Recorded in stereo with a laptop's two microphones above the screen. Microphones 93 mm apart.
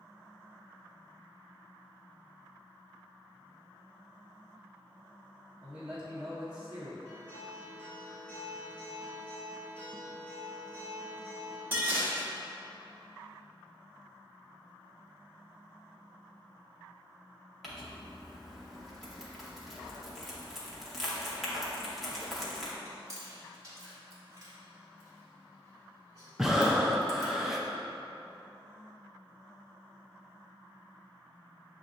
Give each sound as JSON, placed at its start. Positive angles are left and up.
{"t": 5.6, "sound": "a man speaking", "side_deg": -10, "distance_m": 1.2}
{"t": 7.0, "sound": "a guitar", "side_deg": 20, "distance_m": 1.6}
{"t": 11.7, "sound": "dishes clattering", "side_deg": -25, "distance_m": 1.2}
{"t": 17.6, "sound": "crumpling", "side_deg": 0, "distance_m": 1.3}
{"t": 22.9, "sound": "chewing", "side_deg": -35, "distance_m": 1.4}
{"t": 26.4, "sound": "breathing", "side_deg": -5, "distance_m": 0.5}